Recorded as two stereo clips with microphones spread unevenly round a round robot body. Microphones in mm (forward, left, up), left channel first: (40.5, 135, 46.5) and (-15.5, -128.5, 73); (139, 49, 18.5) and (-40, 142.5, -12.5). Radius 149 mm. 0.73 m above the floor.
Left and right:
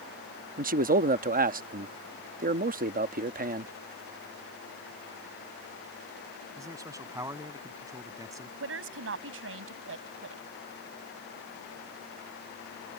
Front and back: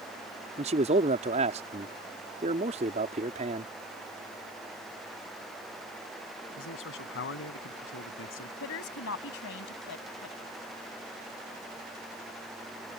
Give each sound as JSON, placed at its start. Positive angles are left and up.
{"t": 0.6, "sound": "a man speaking", "azimuth_deg": -160}
{"t": 6.6, "sound": "a man speaking", "azimuth_deg": -25}
{"t": 8.6, "sound": "a woman speaking", "azimuth_deg": -60}